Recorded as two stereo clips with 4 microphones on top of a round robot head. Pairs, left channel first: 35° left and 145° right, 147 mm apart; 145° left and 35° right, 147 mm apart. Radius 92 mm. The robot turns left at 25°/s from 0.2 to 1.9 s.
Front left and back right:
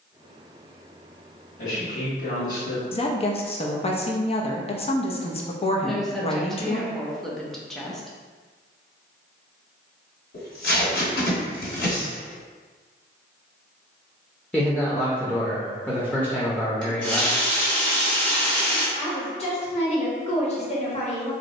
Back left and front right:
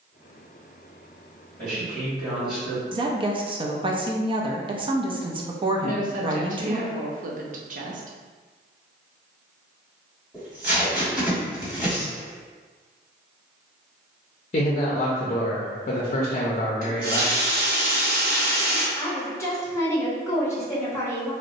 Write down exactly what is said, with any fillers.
As she came down the step. Zeb guessed so by seeing the other at some distance before him, Notice that it's riding actually to a full flip into chest. He had not locked the door for the first time of our married life. I was just planning a gorgeous dinner party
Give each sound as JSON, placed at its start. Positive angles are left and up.
{"t": 1.6, "sound": "a man speaking", "azimuth_deg": 60, "distance_m": 1.4}
{"t": 2.9, "sound": "a woman speaking", "azimuth_deg": 5, "distance_m": 0.6}
{"t": 5.8, "sound": "a woman speaking", "azimuth_deg": -55, "distance_m": 0.8}
{"t": 10.3, "sound": "tape being pulled", "azimuth_deg": 45, "distance_m": 1.6}
{"t": 14.5, "sound": "a man speaking", "azimuth_deg": 115, "distance_m": 0.6}
{"t": 16.8, "sound": "a running tap", "azimuth_deg": -50, "distance_m": 1.0}
{"t": 19.0, "sound": "a woman speaking", "azimuth_deg": 75, "distance_m": 1.1}